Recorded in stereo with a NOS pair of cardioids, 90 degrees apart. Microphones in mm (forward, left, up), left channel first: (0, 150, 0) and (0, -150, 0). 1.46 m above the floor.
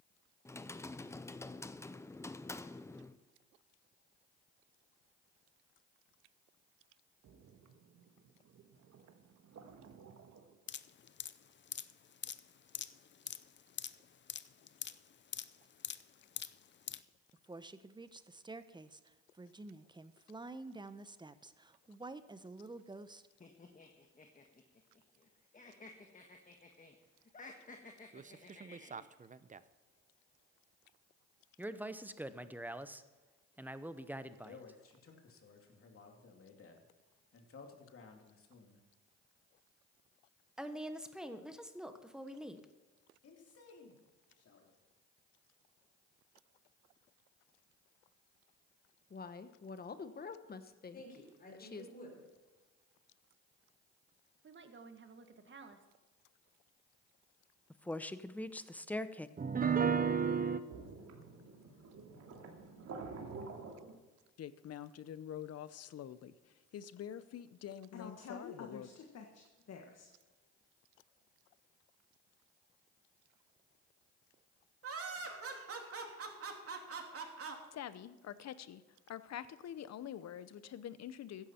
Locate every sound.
0.5 s typing on a keyboard: 10° left, 0.6 m
7.2 s a splash: 65° right, 1.4 m
10.7 s dripping: 35° left, 0.6 m
17.3 s a woman speaking: 15° right, 0.8 m
23.4 s laughter: 25° left, 1.4 m
28.1 s a man speaking: 25° right, 0.7 m
31.6 s a man speaking: 5° right, 0.8 m
34.4 s a man speaking: 45° left, 2.5 m
40.6 s a woman speaking: 5° right, 1.2 m
43.2 s a man speaking: 55° left, 4 m
49.1 s a woman speaking: 30° left, 1.0 m
50.9 s a woman speaking: 30° left, 5 m
54.4 s a woman speaking: 40° right, 1.6 m
57.7 s a woman speaking: 5° left, 0.8 m
59.4 s a piano: 30° right, 0.8 m
60.7 s a splash: 65° right, 2.5 m
64.4 s a woman speaking: 55° left, 0.7 m
67.9 s a woman speaking: 55° left, 1.6 m
74.8 s laughter: 50° right, 3 m
77.7 s a woman speaking: 60° left, 0.8 m